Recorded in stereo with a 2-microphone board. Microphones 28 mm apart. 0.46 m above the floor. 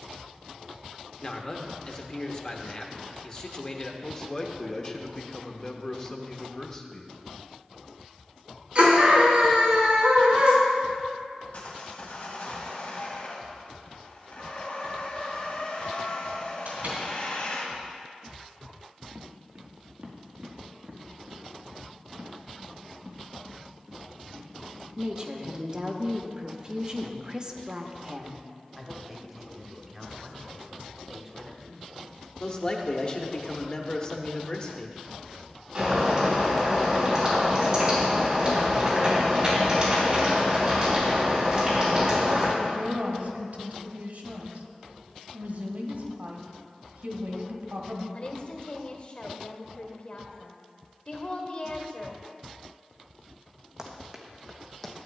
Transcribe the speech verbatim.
Nara, as appears by the map, is situated at Most likely I should have become a member of some university. Nature has endowed me with profusion of crisp black hair. I don't think you take into account one thing. Age limit. Most likely I should have become a member of some university. Resuming his flight, he awaited the proper moment. An instantaneous shout rang through the piazza. Behold the answer!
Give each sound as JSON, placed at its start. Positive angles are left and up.
{"t": 1.2, "sound": "a man speaking", "side_deg": 30, "distance_m": 0.9}
{"t": 4.0, "sound": "a man speaking", "side_deg": 25, "distance_m": 0.9}
{"t": 8.8, "sound": "a scream", "side_deg": -35, "distance_m": 3.5}
{"t": 11.5, "sound": "sawing", "side_deg": 70, "distance_m": 1.8}
{"t": 16.6, "sound": "a door slam", "side_deg": -70, "distance_m": 3.0}
{"t": 19.1, "sound": "footsteps", "side_deg": -45, "distance_m": 1.9}
{"t": 25.0, "sound": "a woman speaking", "side_deg": -25, "distance_m": 0.9}
{"t": 28.8, "sound": "a man speaking", "side_deg": -10, "distance_m": 1.1}
{"t": 32.4, "sound": "a man speaking", "side_deg": 35, "distance_m": 0.9}
{"t": 35.8, "sound": "boiling", "side_deg": -25, "distance_m": 3.5}
{"t": 42.6, "sound": "a woman speaking", "side_deg": -65, "distance_m": 1.7}
{"t": 48.1, "sound": "a woman speaking", "side_deg": 40, "distance_m": 1.3}
{"t": 53.8, "sound": "running footsteps", "side_deg": -20, "distance_m": 1.5}